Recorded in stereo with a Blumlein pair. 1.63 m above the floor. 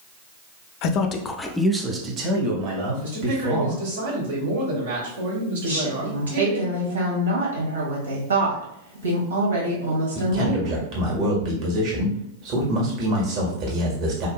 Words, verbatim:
I thought it quite useless to tell you of my love. Mister Pickering is decidedly more than a match for you, Mister Glenarm. Taken, they found not in her what they thought, being already almost in love. He can't object to my worldly position, so it must be myself that he has this doubt.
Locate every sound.
0.8 s a man speaking: 45° left, 0.7 m; by 3.8 s 55° right, 1.7 m
3.0 s a man speaking: 60° right, 1.7 m
5.6 s a woman speaking: 65° right, 1.4 m
10.2 s a man speaking: 40° right, 1.6 m